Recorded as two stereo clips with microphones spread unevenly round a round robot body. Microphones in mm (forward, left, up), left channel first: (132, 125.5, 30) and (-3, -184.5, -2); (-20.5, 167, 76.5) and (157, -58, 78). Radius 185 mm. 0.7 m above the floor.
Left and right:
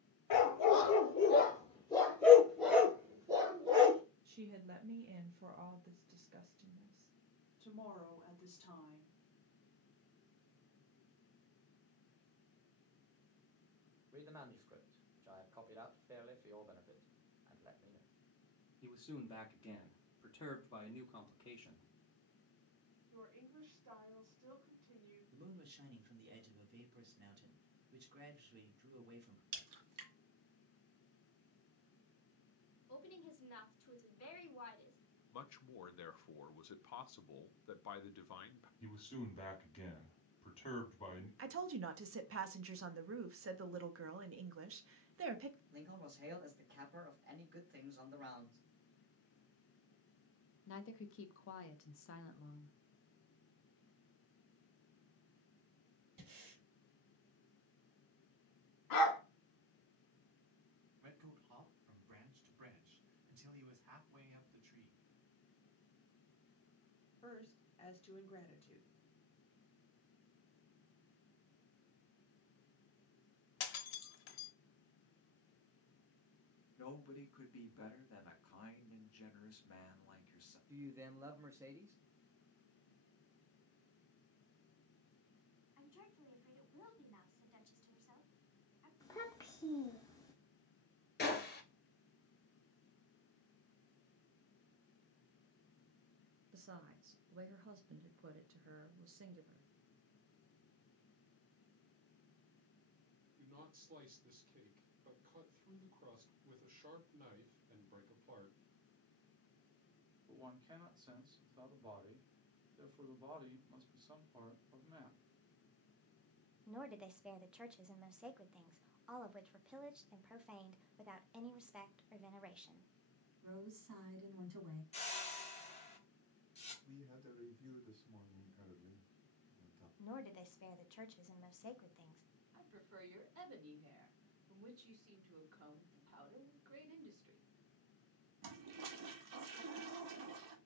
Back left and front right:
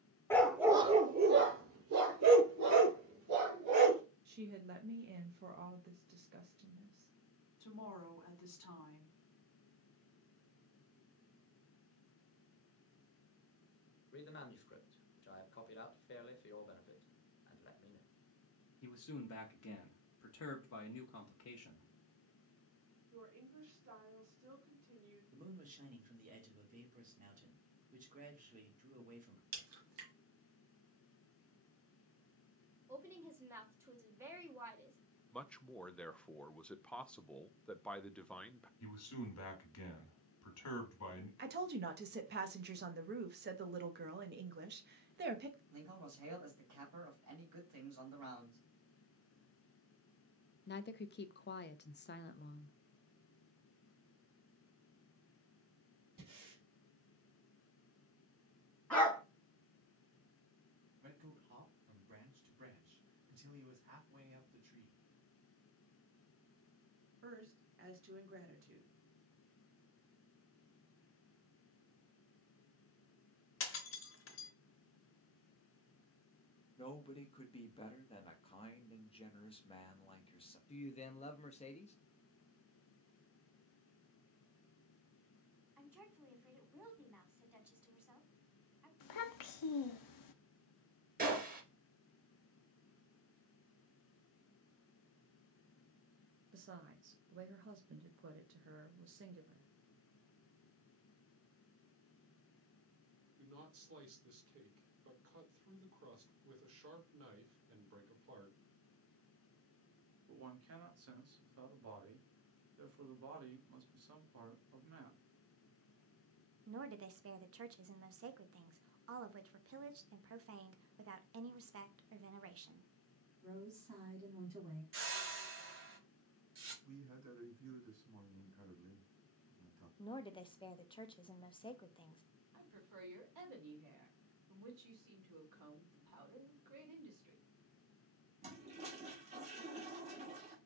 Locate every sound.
0.3 s a dog barking: 45° left, 0.9 m; by 4.0 s 35° right, 2.5 m
4.2 s a woman speaking: 80° right, 0.6 m
7.6 s a woman speaking: 140° left, 1.1 m
14.1 s a man speaking: 170° left, 0.9 m
18.8 s a man speaking: 145° left, 0.8 m
23.1 s a woman speaking: 95° right, 2 m
25.3 s a man speaking: 95° right, 1.3 m
29.5 s a crack: 80° right, 1.4 m
32.9 s a woman speaking: 30° left, 1.7 m
35.3 s a man speaking: 45° left, 0.6 m
38.8 s a man speaking: 140° left, 1.4 m
41.4 s a woman speaking: 90° right, 0.7 m
45.7 s a man speaking: 60° right, 2.5 m
50.7 s a woman speaking: 100° left, 0.6 m
56.2 s breathing: 90° right, 2 m
58.9 s a dog barking: 45° left, 2 m
61.0 s a man speaking: 105° right, 1.9 m
67.2 s a woman speaking: 10° right, 1.7 m
73.6 s breaking glass: 85° left, 0.9 m
76.8 s a man speaking: 70° left, 1.0 m
80.7 s a man speaking: straight behind, 0.5 m
85.8 s a woman speaking: 35° left, 2.5 m
89.0 s a child speaking: 150° left, 0.6 m
91.2 s a gunshot: 5° left, 2 m
96.5 s a woman speaking: 85° right, 0.6 m
103.4 s a man speaking: 60° right, 1.6 m
110.3 s a man speaking: 45° right, 1.6 m
116.7 s a woman speaking: 30° right, 0.8 m
123.4 s a woman speaking: 120° right, 1.6 m
124.9 s a whoosh: 5° right, 1.4 m
126.8 s a man speaking: 40° right, 3 m
130.0 s a woman speaking: 60° left, 0.9 m
132.5 s a woman speaking: 70° right, 2 m
138.4 s a toilet flushing: 120° right, 0.8 m